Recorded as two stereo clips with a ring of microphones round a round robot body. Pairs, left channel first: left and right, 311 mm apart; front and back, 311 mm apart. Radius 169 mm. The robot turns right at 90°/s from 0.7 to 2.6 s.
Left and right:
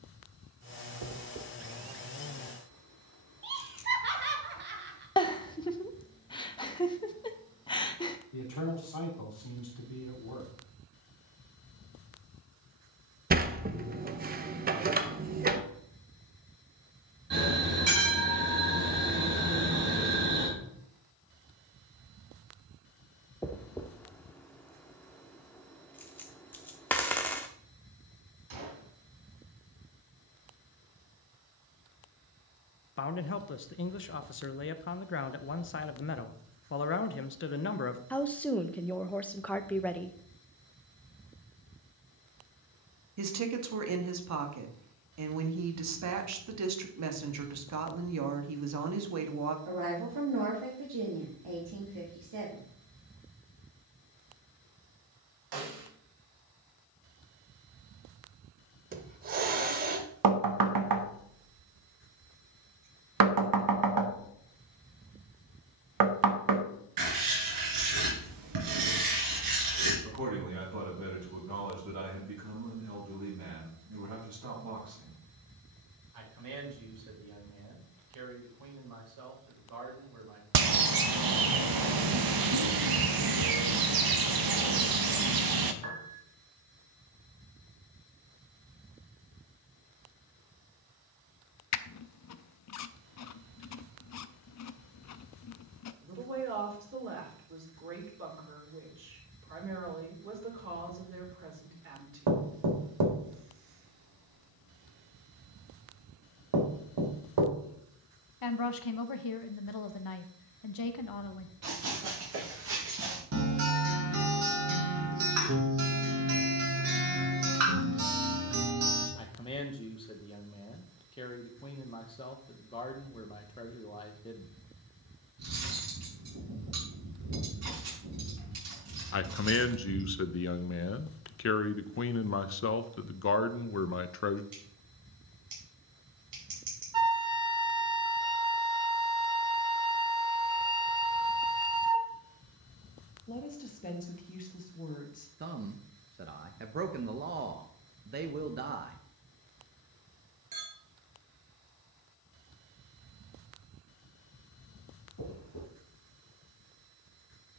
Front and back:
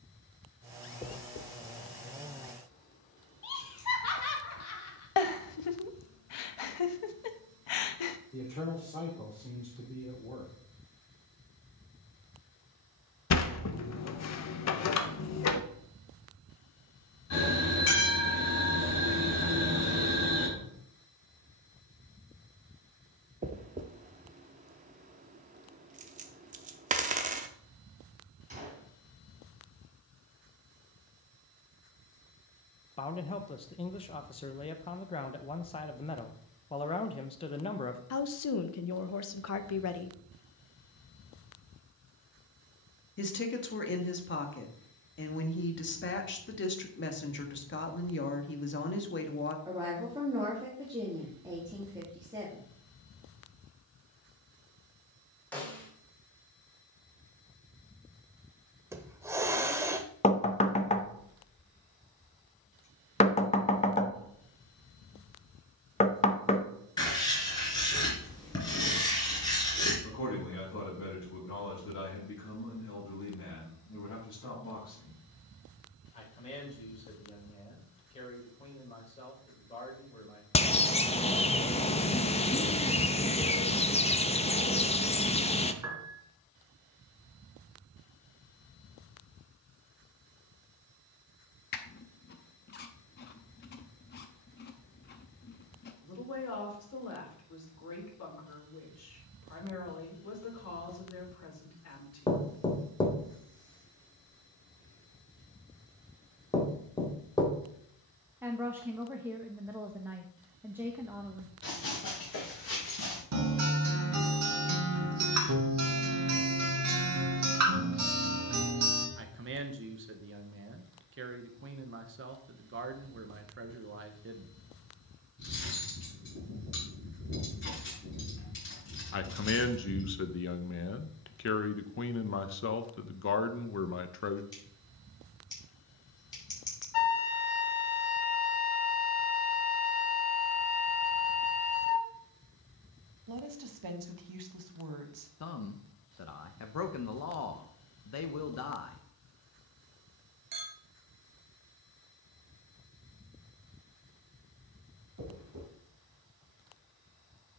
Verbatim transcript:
The eternal cycle seems to be at work. Bound and helpless, the English officer lay upon the ground at one side of the meadow, while around him stood a number of... How soon can your horse and cart be ready? His tickets were in his pocket, and when he dispatched the district messenger to Scotland Yard, he was on his way to walk... Arrival from Norfolk, Virginia, eighteen fifty-seven. Accordingly, I thought it better to acknowledge that I had become an elderly man and would have to stop boxing. I command you, said the young man, to carry the Queen and myself to the garden where my... A little way off to the left was the great bunker which, primarily, was the cause of their present attitude. Ambrosch came over here in the middle of the night, and Jake and Ottilie. I command you, said the young man, to carry the Queen and myself to the garden where my treasure lies hidden. I command you, said the young man, to carry the Queen and myself to the garden where my treasure... Let us dispense with useless words. Some, said I, have broken the law. They will die.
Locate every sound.
1.0 s a dropped coin: 75° right, 1.0 m; by 3.9 s 70° left, 1.0 m
3.4 s laughter: 35° right, 2.5 m
5.2 s a giggle: 15° left, 0.7 m
8.3 s a man speaking: 75° left, 2.5 m
13.3 s a sliding door: 30° right, 0.8 m
17.3 s a bell: 35° right, 4.5 m
23.4 s a dropped coin: 165° left, 0.5 m
28.5 s a gunshot: 115° right, 3 m
33.0 s a man speaking: 65° left, 0.6 m
38.1 s a woman speaking: 5° left, 0.9 m
43.2 s a woman speaking: 55° right, 1.6 m
49.6 s a woman speaking: 105° right, 2.5 m
55.5 s a snare drum: 85° right, 3.5 m
58.9 s a hiss: 110° right, 0.7 m
60.2 s knocking: 70° right, 0.7 m
67.0 s writing: 75° right, 3 m
70.0 s a man speaking: 45° right, 5 m
76.1 s a man speaking: 70° right, 4 m
80.5 s a bird: 70° right, 0.6 m
85.8 s a piano: 100° right, 1.8 m
91.7 s a squeak: 60° left, 0.5 m
96.0 s a woman speaking: 40° right, 4 m
102.3 s knocking: 75° right, 1.8 m
108.4 s a woman speaking: 95° left, 0.7 m
111.6 s running footsteps: 50° right, 5 m; by 113.2 s 40° right, 4.5 m
113.3 s a guitar: 145° right, 1.9 m
119.2 s a man speaking: 155° left, 0.9 m
125.4 s cutlery clinking: 50° right, 6 m
129.1 s a man speaking: 50° left, 0.6 m
134.5 s scissors: 75° right, 5.5 m
136.9 s a flute: 15° right, 1.1 m
143.3 s a woman speaking: 155° left, 1.1 m
145.4 s a man speaking: 35° right, 0.8 m
150.5 s a clink: 160° right, 1.8 m
155.2 s a dropped coin: 135° left, 2 m